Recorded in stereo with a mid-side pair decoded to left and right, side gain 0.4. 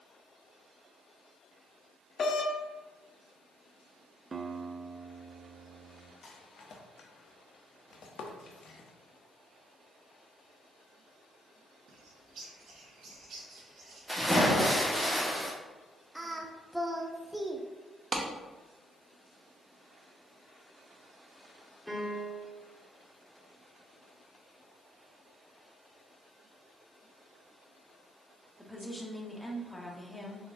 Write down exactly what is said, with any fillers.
Positioning the empire of him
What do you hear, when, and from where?
2.2 s a doorbell: 50° left, 0.6 m
4.3 s a guitar: 35° right, 0.5 m
6.2 s a rattle: 55° left, 0.7 m
11.9 s a bird: 65° right, 1.4 m
14.1 s a splash: 10° left, 1.4 m
16.1 s singing: 15° right, 0.6 m
18.1 s a clap: 50° right, 0.9 m
21.9 s a piano: 5° right, 1.4 m
28.6 s a woman speaking: 5° left, 1.2 m